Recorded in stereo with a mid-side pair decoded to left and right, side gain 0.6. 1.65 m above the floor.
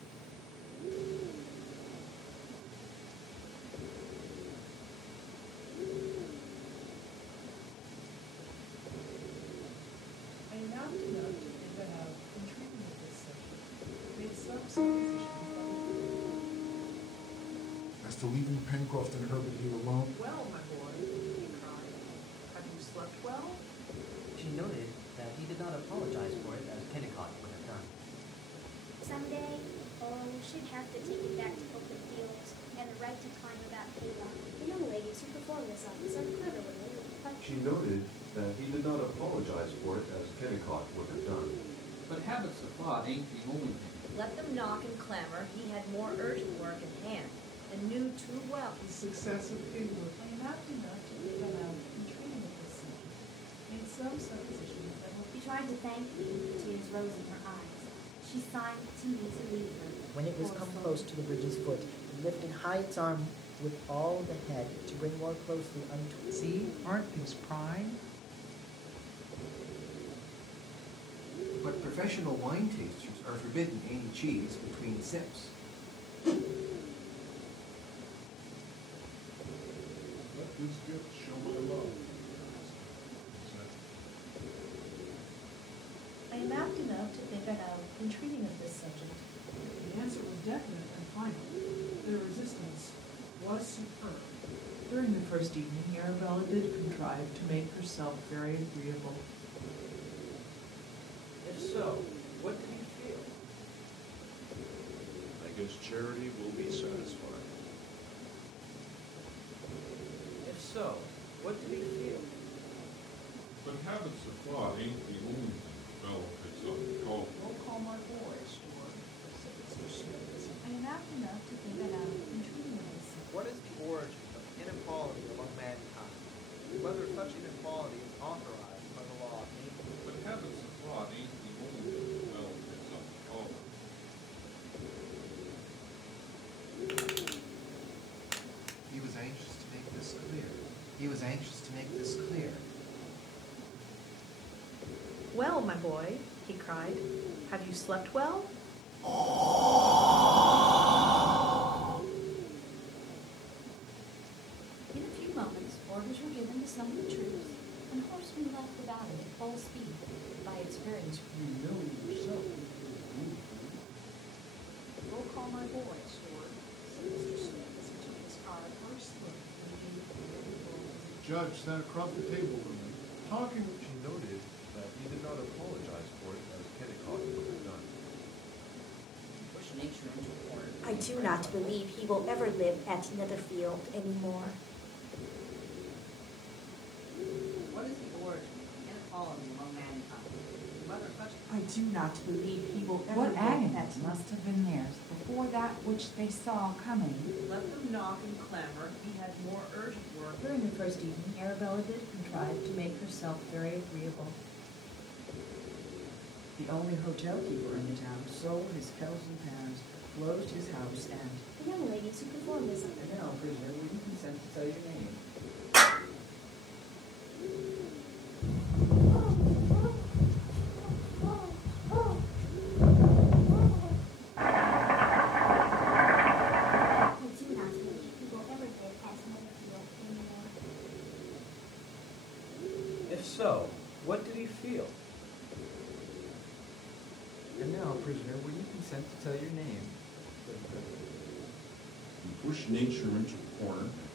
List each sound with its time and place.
10.5 s a woman speaking: 65° right, 1.0 m
14.8 s a piano: 25° left, 0.5 m
18.0 s a man speaking: 45° left, 0.6 m
20.1 s a woman speaking: 65° right, 0.8 m
24.4 s a man speaking: straight ahead, 0.7 m
29.0 s a woman speaking: 55° right, 0.6 m
34.6 s a woman speaking: 30° left, 0.5 m
37.4 s a man speaking: 65° right, 0.9 m
42.1 s a man speaking: 55° right, 1.1 m
44.1 s a woman speaking: 45° right, 0.7 m
48.8 s a woman speaking: 70° right, 1.1 m
50.2 s a woman speaking: 65° right, 1.4 m
55.3 s a woman speaking: 60° right, 0.6 m
60.1 s a man speaking: 10° right, 0.6 m
66.3 s a woman speaking: 10° right, 0.7 m
71.6 s a man speaking: 70° right, 1.4 m
76.2 s a whoosh: 10° left, 0.6 m
80.3 s a man speaking: 45° right, 0.9 m
86.3 s a woman speaking: 65° right, 1.0 m
89.8 s a woman speaking: 65° right, 1.5 m
94.9 s a woman speaking: 55° right, 1.0 m
101.4 s a man speaking: 70° right, 0.9 m
105.4 s a man speaking: 50° right, 0.6 m
110.5 s a man speaking: 60° right, 0.8 m
113.7 s a man speaking: 70° right, 1.6 m
117.4 s a woman speaking: 70° right, 1.3 m
120.6 s a woman speaking: 30° left, 0.8 m
123.3 s a man speaking: 30° left, 0.6 m
130.1 s a man speaking: 65° right, 1.1 m
136.9 s tapping: 20° right, 0.5 m
138.9 s a man speaking: 55° right, 0.9 m
141.0 s a man speaking: 50° right, 0.9 m
145.3 s a woman speaking: 30° right, 0.6 m
149.0 s breathing: 65° right, 1.4 m
154.9 s a woman speaking: 50° right, 0.9 m
161.3 s a man speaking: 50° right, 0.8 m
165.1 s a woman speaking: 65° right, 1.4 m
168.8 s a woman speaking: 65° right, 1.4 m
171.2 s a man speaking: 55° right, 1.1 m
173.8 s a man speaking: 10° right, 0.6 m
179.4 s a man speaking: 55° right, 0.8 m
180.8 s a woman speaking: 30° left, 0.6 m
187.7 s a man speaking: 60° right, 1.2 m
191.5 s a woman speaking: 45° right, 0.9 m
193.1 s a woman speaking: 45° right, 0.8 m
197.4 s a woman speaking: 65° right, 1.2 m
200.4 s a woman speaking: 35° left, 0.7 m
206.6 s a woman speaking: 55° right, 1.0 m
211.6 s a woman speaking: 45° right, 0.6 m
213.0 s a man speaking: 70° right, 1.0 m
215.7 s a clap: 65° right, 1.2 m
218.4 s a bird: 30° left, 0.7 m
224.4 s chopping: 65° right, 1.1 m
227.2 s a woman speaking: 65° right, 1.3 m
233.1 s a man speaking: 45° left, 0.5 m
237.6 s a man speaking: 40° left, 0.7 m
242.2 s a man speaking: 70° right, 1.5 m